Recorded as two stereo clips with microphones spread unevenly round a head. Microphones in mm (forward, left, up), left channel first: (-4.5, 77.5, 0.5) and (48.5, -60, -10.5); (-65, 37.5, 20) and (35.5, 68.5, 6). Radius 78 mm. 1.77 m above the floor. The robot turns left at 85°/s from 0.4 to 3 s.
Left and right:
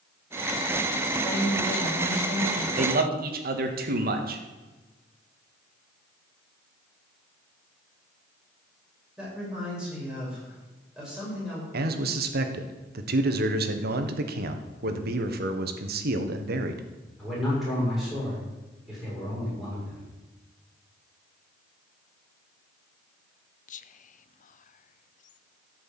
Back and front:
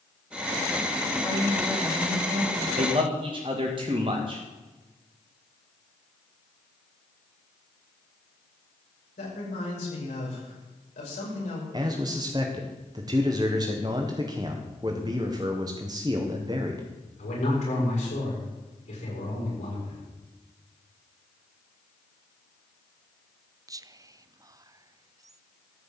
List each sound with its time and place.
1.2 s a woman speaking: 150° left, 4.5 m; by 2.7 s 30° left, 4.5 m
2.8 s a man speaking: 25° right, 2 m; by 4.4 s 45° right, 2 m
9.2 s a man speaking: 155° right, 6 m
11.7 s a man speaking: 50° right, 1.5 m
17.2 s a man speaking: 160° right, 7 m
23.7 s whispering: 75° left, 0.7 m